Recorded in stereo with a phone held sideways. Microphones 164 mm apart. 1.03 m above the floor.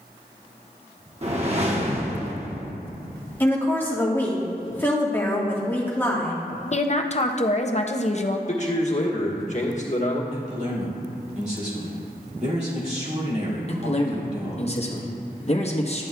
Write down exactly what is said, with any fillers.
In the course of a week, fill the barrel with weak lye. He did not talk to her as much as usual. Six years later, Jane stood out in Palermo, in Sicily. There is an extraordinary... In Palermo, in Sicily. There is an extraordinary...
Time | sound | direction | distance
1.2 | a whoosh | 40° right (ahead or behind) | 1.1 m
3.4 | a woman speaking | 10° left (ahead or behind) | 1.4 m
6.7 | a woman speaking | 45° left (ahead or behind) | 0.6 m
8.5 | a man speaking | 45° left (ahead or behind) | 1.3 m
10.3 | a man speaking | 45° right (ahead or behind) | 2.5 m
13.7 | a man speaking | 40° left (ahead or behind) | 1.1 m